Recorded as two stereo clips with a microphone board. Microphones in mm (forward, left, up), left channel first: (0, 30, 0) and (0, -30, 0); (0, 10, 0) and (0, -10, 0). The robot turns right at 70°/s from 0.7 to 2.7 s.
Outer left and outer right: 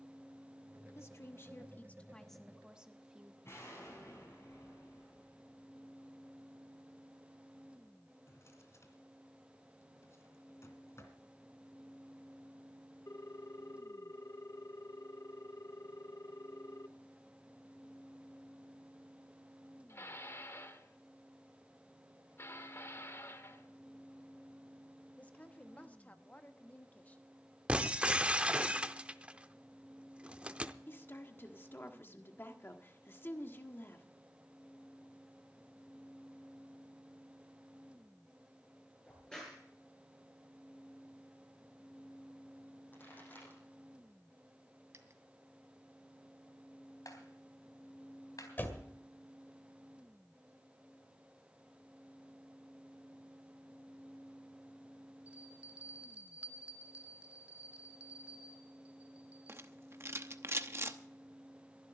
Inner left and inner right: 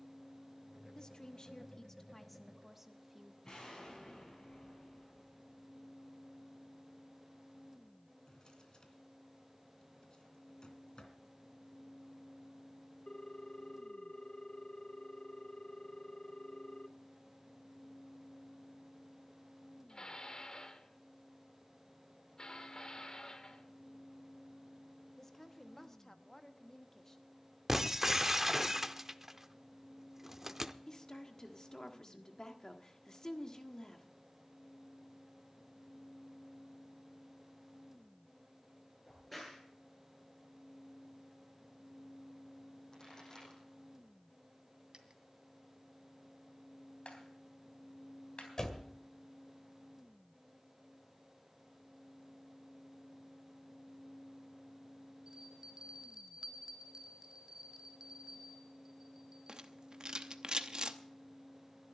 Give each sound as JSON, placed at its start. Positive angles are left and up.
{"t": 0.9, "sound": "a woman speaking", "azimuth_deg": 75, "distance_m": 1.2}
{"t": 3.4, "sound": "an explosion", "side_deg": 45, "distance_m": 6.5}
{"t": 8.3, "sound": "a drawer", "side_deg": 50, "distance_m": 2.5}
{"t": 13.1, "sound": "a ringtone", "side_deg": 70, "distance_m": 0.7}
{"t": 19.9, "sound": "dishes clattering", "side_deg": 45, "distance_m": 1.3}
{"t": 25.2, "sound": "a woman speaking", "side_deg": 25, "distance_m": 1.2}
{"t": 27.7, "sound": "breaking glass", "side_deg": -20, "distance_m": 0.6}
{"t": 30.9, "sound": "a woman speaking", "side_deg": 40, "distance_m": 1.5}
{"t": 39.1, "sound": "a crack", "side_deg": 10, "distance_m": 9.0}
{"t": 42.9, "sound": "a pop", "side_deg": 30, "distance_m": 7.5}
{"t": 44.9, "sound": "a dropped coin", "side_deg": -50, "distance_m": 2.0}
{"t": 47.0, "sound": "a clap", "side_deg": 70, "distance_m": 3.5}
{"t": 48.6, "sound": "a door slam", "side_deg": 35, "distance_m": 1.8}
{"t": 55.3, "sound": "a bell", "side_deg": -20, "distance_m": 1.3}
{"t": 59.5, "sound": "a rattle", "side_deg": -45, "distance_m": 0.8}